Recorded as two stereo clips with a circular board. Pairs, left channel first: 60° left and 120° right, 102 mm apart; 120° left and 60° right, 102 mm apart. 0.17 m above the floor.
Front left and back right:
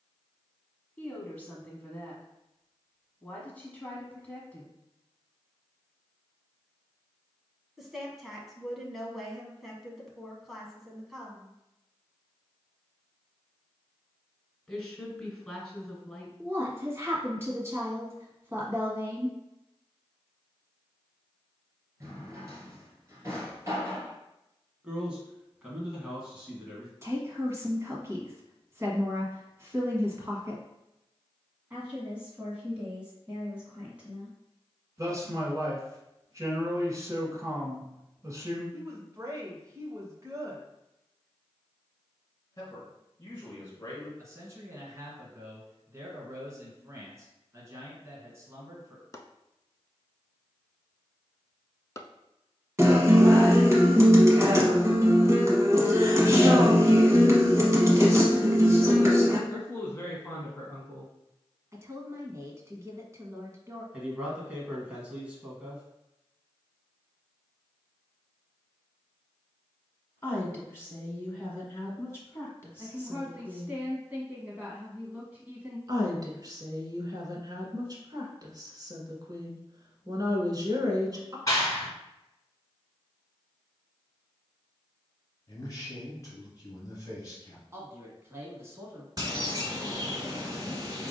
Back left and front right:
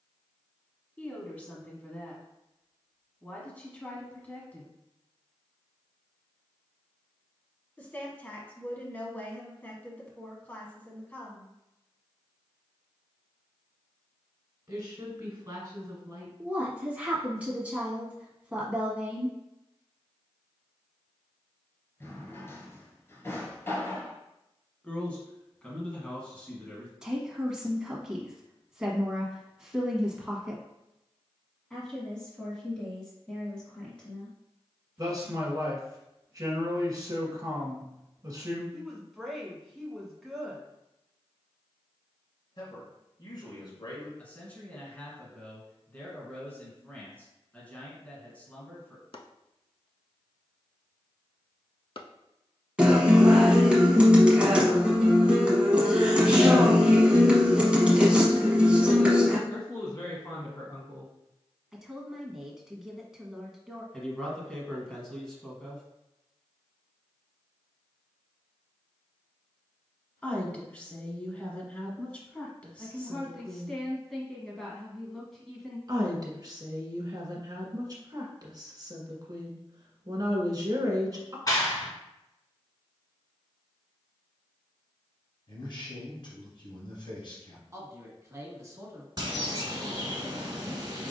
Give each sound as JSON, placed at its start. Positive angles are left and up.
{"t": 1.0, "sound": "a woman speaking", "azimuth_deg": 85, "distance_m": 1.0}
{"t": 7.8, "sound": "a woman speaking", "azimuth_deg": 155, "distance_m": 1.0}
{"t": 14.7, "sound": "a woman speaking", "azimuth_deg": -15, "distance_m": 1.9}
{"t": 16.4, "sound": "a woman speaking", "azimuth_deg": -115, "distance_m": 1.4}
{"t": 22.0, "sound": "a drawer", "azimuth_deg": 180, "distance_m": 1.8}
{"t": 24.8, "sound": "a man speaking", "azimuth_deg": 170, "distance_m": 1.1}
{"t": 27.0, "sound": "a woman speaking", "azimuth_deg": -135, "distance_m": 1.2}
{"t": 31.7, "sound": "a woman speaking", "azimuth_deg": -175, "distance_m": 1.5}
{"t": 35.0, "sound": "a man speaking", "azimuth_deg": -85, "distance_m": 1.5}
{"t": 38.7, "sound": "a woman speaking", "azimuth_deg": -150, "distance_m": 1.4}
{"t": 42.6, "sound": "a man speaking", "azimuth_deg": 110, "distance_m": 2.0}
{"t": 44.2, "sound": "a man speaking", "azimuth_deg": -170, "distance_m": 1.9}
{"t": 49.1, "sound": "chopping", "azimuth_deg": 110, "distance_m": 0.5}
{"t": 52.8, "sound": "a guitar", "azimuth_deg": -130, "distance_m": 1.1}
{"t": 59.5, "sound": "a man speaking", "azimuth_deg": 105, "distance_m": 1.4}
{"t": 61.7, "sound": "a woman speaking", "azimuth_deg": -140, "distance_m": 1.2}
{"t": 63.9, "sound": "a man speaking", "azimuth_deg": -170, "distance_m": 1.1}
{"t": 70.2, "sound": "a woman speaking", "azimuth_deg": 60, "distance_m": 1.2}
{"t": 72.8, "sound": "a woman speaking", "azimuth_deg": -155, "distance_m": 1.5}
{"t": 75.9, "sound": "a woman speaking", "azimuth_deg": -90, "distance_m": 1.4}
{"t": 81.5, "sound": "a clap", "azimuth_deg": 100, "distance_m": 1.3}
{"t": 85.5, "sound": "a man speaking", "azimuth_deg": 105, "distance_m": 2.0}
{"t": 87.7, "sound": "a man speaking", "azimuth_deg": -85, "distance_m": 1.2}
{"t": 89.2, "sound": "a bird", "azimuth_deg": -85, "distance_m": 1.4}